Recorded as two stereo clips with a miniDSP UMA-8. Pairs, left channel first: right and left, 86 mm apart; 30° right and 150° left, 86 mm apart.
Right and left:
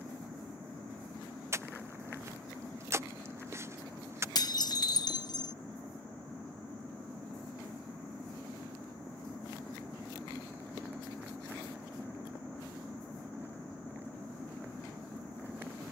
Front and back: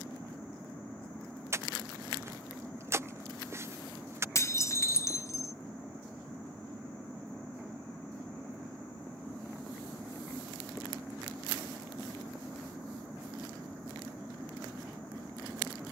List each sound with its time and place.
1.5 s breathing: 120° left
4.3 s dishes clattering: 75° right